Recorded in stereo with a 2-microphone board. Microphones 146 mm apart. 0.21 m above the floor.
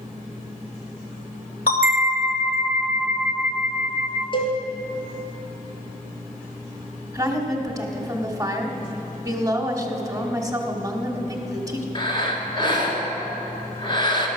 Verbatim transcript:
Could I have been protected from the fire? Below, I should have thrown myself among them and picked the teacher.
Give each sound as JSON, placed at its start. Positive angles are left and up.
{"t": 1.7, "sound": "a bell", "side_deg": 80, "distance_m": 1.0}
{"t": 4.3, "sound": "a cowbell", "side_deg": 35, "distance_m": 2.5}
{"t": 7.1, "sound": "a woman speaking", "side_deg": -25, "distance_m": 1.2}
{"t": 11.9, "sound": "breathing", "side_deg": 35, "distance_m": 1.3}